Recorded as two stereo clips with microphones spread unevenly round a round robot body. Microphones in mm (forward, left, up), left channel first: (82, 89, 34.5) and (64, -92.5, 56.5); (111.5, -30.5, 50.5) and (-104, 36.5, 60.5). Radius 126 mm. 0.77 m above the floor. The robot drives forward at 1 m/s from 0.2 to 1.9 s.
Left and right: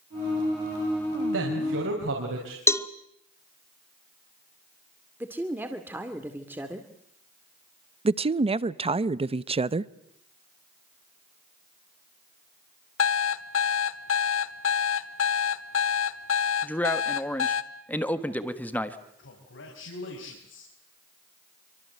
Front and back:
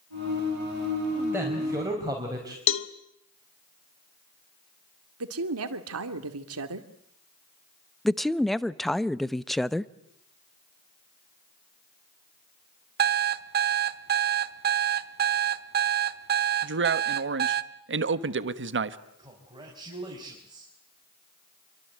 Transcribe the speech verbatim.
Then Fyodor Pavlovich. The two never tired of each other. The two never tired of each other. Drew out an orange and opened it with his knife. Congratulations.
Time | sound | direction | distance
1.3 | a man speaking | 115° right | 4 m
2.7 | a cowbell | 10° left | 1.9 m
5.2 | a woman speaking | straight behind | 2.5 m
8.1 | a woman speaking | 100° right | 0.8 m
13.0 | an alarm clock | 115° left | 0.9 m
16.6 | a man speaking | 160° left | 1.4 m
19.2 | a man speaking | 90° left | 5 m